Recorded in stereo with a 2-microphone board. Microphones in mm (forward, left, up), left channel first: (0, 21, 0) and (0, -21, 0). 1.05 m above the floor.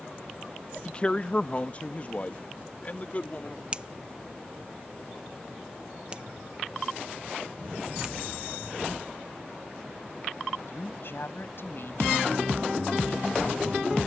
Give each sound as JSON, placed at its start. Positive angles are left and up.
{"t": 0.8, "sound": "a man speaking", "side_deg": 25}
{"t": 3.7, "sound": "a finger snap", "side_deg": -25}
{"t": 10.7, "sound": "a woman speaking", "side_deg": 60}